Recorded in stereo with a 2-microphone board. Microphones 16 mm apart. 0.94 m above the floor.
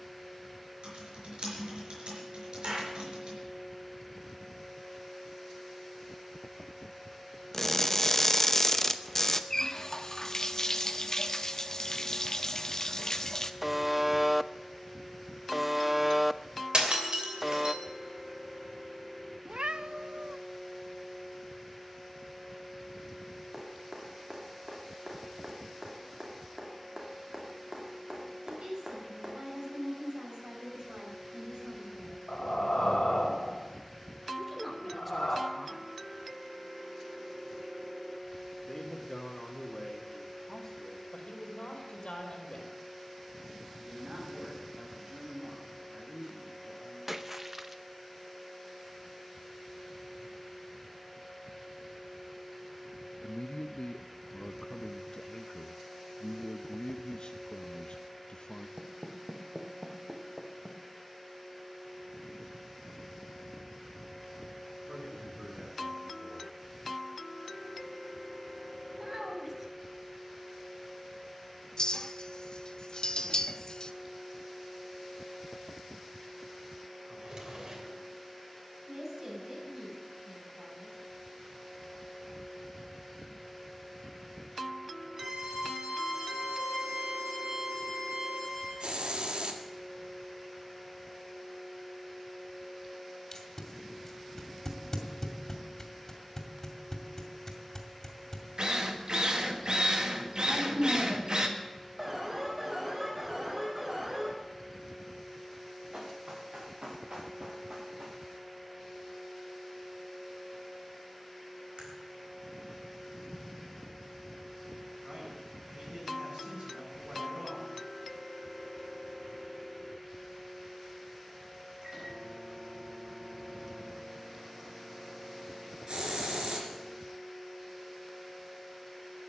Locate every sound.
0.8 s typing on a keyboard: 80° right, 5.5 m
2.6 s a clap: 60° right (ahead or behind), 3 m
7.5 s crushing: 20° left (ahead or behind), 0.7 m
9.5 s a running tap: 40° left (ahead or behind), 0.8 m
13.6 s a buzzer: 15° right (ahead or behind), 0.5 m
16.7 s breaking glass: 60° right (ahead or behind), 2.5 m
19.4 s a cat meowing: 85° right, 0.7 m
23.5 s dripping: 55° right (ahead or behind), 2.5 m
28.4 s a woman speaking: 75° right (ahead or behind), 6 m
32.3 s breathing: 70° left (ahead or behind), 4.5 m
34.4 s a woman speaking: 5° left (ahead or behind), 2.5 m
38.5 s a man speaking: 25° left (ahead or behind), 1.6 m
41.1 s a man speaking: 80° left, 4 m
43.8 s a man speaking: 55° right (ahead or behind), 6.5 m
47.1 s a splash: 20° right (ahead or behind), 0.8 m
53.2 s a man speaking: 65° left (ahead or behind), 0.5 m
58.8 s footsteps: 55° right (ahead or behind), 1.7 m; by 60.8 s 60° right (ahead or behind), 2.5 m
64.9 s a man speaking: 85° right, 9.5 m
68.9 s a child speaking: 15° right (ahead or behind), 3.5 m
71.8 s a clink: 45° left (ahead or behind), 0.6 m
77.1 s a drawer: 50° right (ahead or behind), 3 m
78.9 s a woman speaking: 25° right (ahead or behind), 6 m
85.2 s a violin: 50° right (ahead or behind), 7 m
88.8 s a hiss: 80° right, 1.5 m
93.3 s tape being pulled: 20° left (ahead or behind), 2 m
98.6 s a drill: 50° right (ahead or behind), 1.6 m
100.5 s a woman speaking: centre (ahead or behind), 6 m
102.0 s an alarm: 30° right (ahead or behind), 4.5 m
105.9 s running footsteps: 50° right (ahead or behind), 5 m; by 108.2 s 60° right (ahead or behind), 4.5 m
111.8 s a crack: 85° right, 4 m
113.3 s an explosion: 80° right, 8 m
115.0 s a man speaking: 80° right, 10 m
121.8 s a microwave: 35° right (ahead or behind), 5 m
125.9 s a hiss: 60° right (ahead or behind), 3.5 m